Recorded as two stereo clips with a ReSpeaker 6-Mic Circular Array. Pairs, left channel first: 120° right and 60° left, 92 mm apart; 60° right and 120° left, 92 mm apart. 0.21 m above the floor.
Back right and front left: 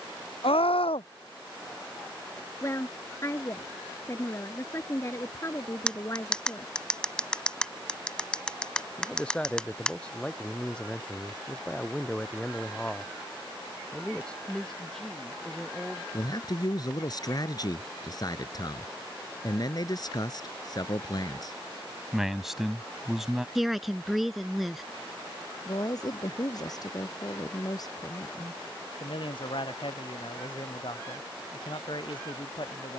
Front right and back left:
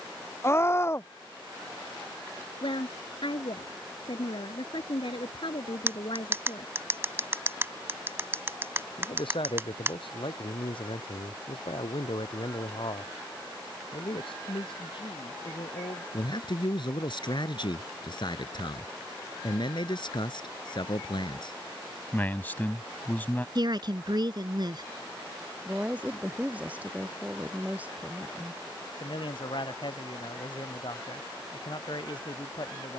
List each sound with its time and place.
0.4 s a scream: 120° right
2.6 s a woman speaking: 65° right
5.9 s cutlery clinking: 165° left
9.0 s a man speaking: 40° right
14.5 s a woman speaking: 35° right
16.1 s a man speaking: 80° right
22.1 s a man speaking: 25° right
23.6 s a woman speaking: 150° left
25.6 s a woman speaking: 165° right
29.0 s a man speaking: 90° right